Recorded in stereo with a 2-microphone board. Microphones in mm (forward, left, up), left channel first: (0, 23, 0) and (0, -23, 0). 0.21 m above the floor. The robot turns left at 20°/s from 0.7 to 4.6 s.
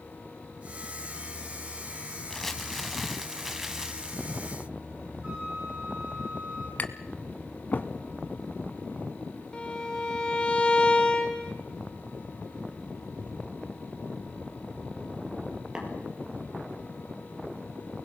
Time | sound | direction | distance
2.3 | crumpling | 15° left | 1.2 m
5.2 | a flute | 20° right (ahead or behind) | 7 m
6.8 | tapping | 40° left (ahead or behind) | 1.2 m
9.5 | a violin | 20° left (ahead or behind) | 2 m
15.8 | tapping | 20° right (ahead or behind) | 5 m